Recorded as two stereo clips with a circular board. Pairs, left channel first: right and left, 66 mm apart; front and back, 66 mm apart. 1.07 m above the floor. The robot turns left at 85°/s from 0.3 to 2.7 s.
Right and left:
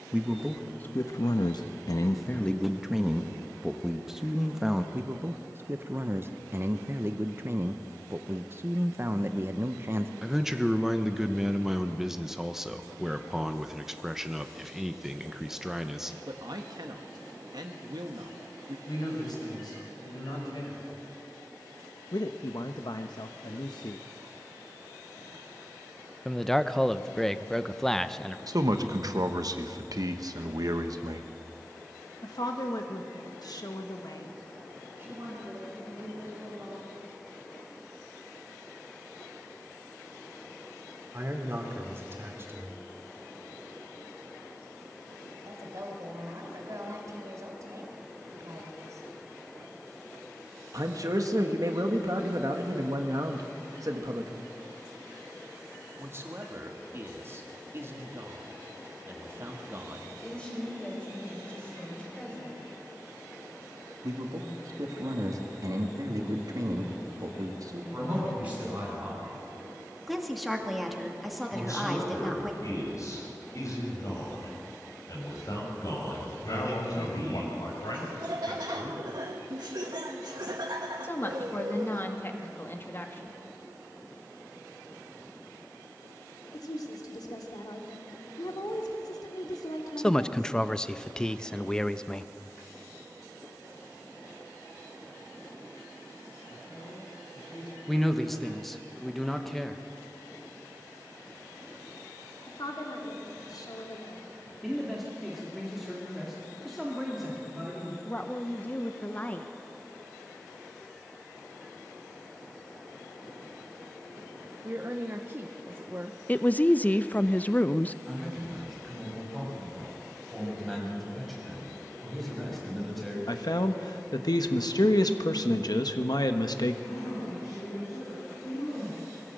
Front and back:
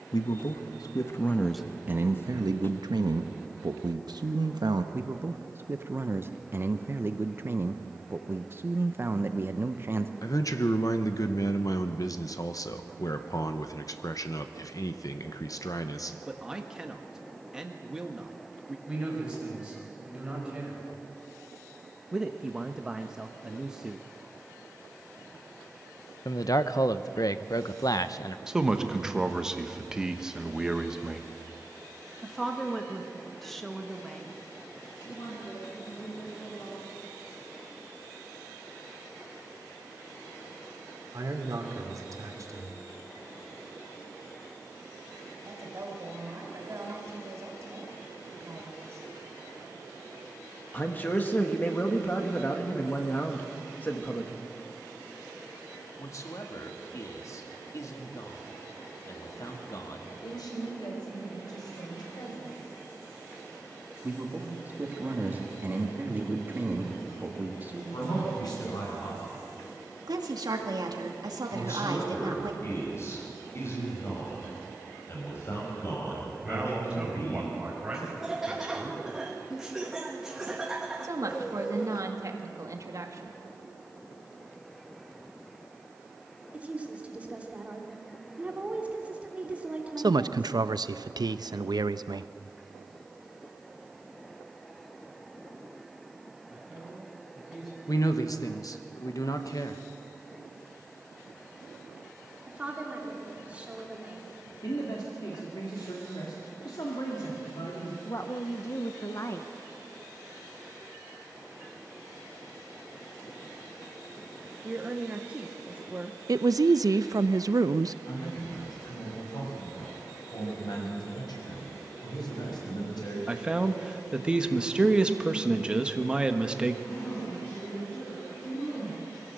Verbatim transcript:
We were both swift runners and in fairly good training, but we soon found we were both swift runners and in fairly good training, but we soon found that we had no chance. I ventured to remind the good man of my own business also, whereupon, with an expression of, if anything, increased dryness, but I cannot, and will not. We, we know these things. We're not fair. With it, he wanted to buy himself a new suit. From the dark hull of the brig broke a flash, and so much controversy fatigues and wearies me. The father went with him, showed the way. Iron Knocker was attached to him. That's a dull thing now for a girl nineteen years old today. I'm sure, sir, you may well be proud to have outed him in one round, said the publican. Whatsoever is, is in God, and without God. We were both swift runners and in fairly good training, but we soon. For a moment you stood eye to eye. Glancing sharply at her, I saw that her eyes did not wink. Is, is in God, and without God. Now tell me what, my friend, if it's true. So much for the non-technical introduction. So much controversy fatigues and wearies me. We know these things. We do not care. The father went with him to show the way. In the best case, it brings a certain rest for some brings it. What will you do with the light? We are earning our keep, as it were. It was easy from his rooms. I recognized Colonel Falkenthal, former commander of the Dutchman, for his arrest in military. I found that these mysterious personages whom I had mistaken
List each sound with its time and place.
0.1 s a man speaking: 20° left, 0.9 m; by 4.8 s 175° left, 0.9 m
4.9 s a man speaking: 135° left, 0.8 m
10.2 s a man speaking: 10° left, 0.9 m
16.3 s a man speaking: 100° left, 1.4 m
18.9 s a man speaking: 105° right, 6.5 m
22.1 s a man speaking: 100° right, 0.8 m
26.2 s a man speaking: 5° right, 0.6 m
28.5 s a man speaking: 100° left, 1.2 m
32.2 s a woman speaking: 85° right, 1.7 m
35.0 s a woman speaking: 30° left, 9.5 m
41.1 s a man speaking: 145° left, 2.5 m
45.5 s a woman speaking: 135° left, 3.5 m
50.7 s a man speaking: 60° left, 1.6 m
56.0 s a man speaking: 40° left, 2 m
60.2 s a woman speaking: 15° right, 4.5 m
64.0 s a man speaking: 120° left, 2 m
67.9 s a man speaking: 20° left, 6 m
70.1 s a woman speaking: straight behind, 2 m
71.5 s a man speaking: 50° right, 7 m
76.4 s a man speaking: 105° right, 5.5 m
77.9 s laughter: 100° left, 1.1 m
81.0 s a woman speaking: 145° right, 2.0 m
86.5 s a woman speaking: 110° right, 2.5 m
90.0 s a man speaking: 170° right, 0.6 m
96.5 s a man speaking: 90° right, 7 m
97.9 s a man speaking: straight ahead, 1.3 m
102.5 s a woman speaking: 110° right, 3 m
104.6 s a man speaking: straight ahead, 2.5 m
108.0 s a woman speaking: 30° right, 0.9 m
114.6 s a woman speaking: 125° left, 0.9 m
116.3 s a woman speaking: 155° right, 0.5 m
118.1 s a man speaking: straight ahead, 6 m
123.3 s a man speaking: 105° right, 1.2 m
126.8 s a woman speaking: 50° right, 8 m